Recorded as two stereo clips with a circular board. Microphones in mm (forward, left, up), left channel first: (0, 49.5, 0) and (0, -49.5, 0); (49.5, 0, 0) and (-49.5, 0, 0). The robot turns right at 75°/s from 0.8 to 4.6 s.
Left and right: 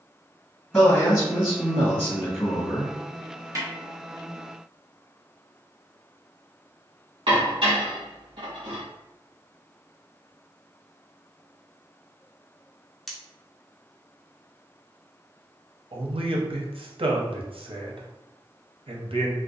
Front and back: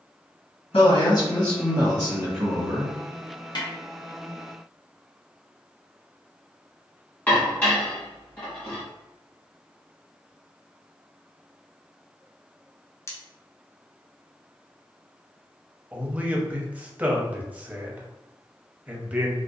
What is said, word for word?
Helaas müssen Nelson metover. Only a bit stunned, it said, and then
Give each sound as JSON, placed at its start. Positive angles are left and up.
{"t": 0.7, "sound": "a man speaking", "azimuth_deg": 20, "distance_m": 1.3}
{"t": 3.5, "sound": "a snare drum", "azimuth_deg": -40, "distance_m": 0.9}
{"t": 7.3, "sound": "dishes clattering", "azimuth_deg": -70, "distance_m": 0.9}
{"t": 13.1, "sound": "cutlery clinking", "azimuth_deg": 5, "distance_m": 0.5}
{"t": 15.9, "sound": "a man speaking", "azimuth_deg": -105, "distance_m": 0.5}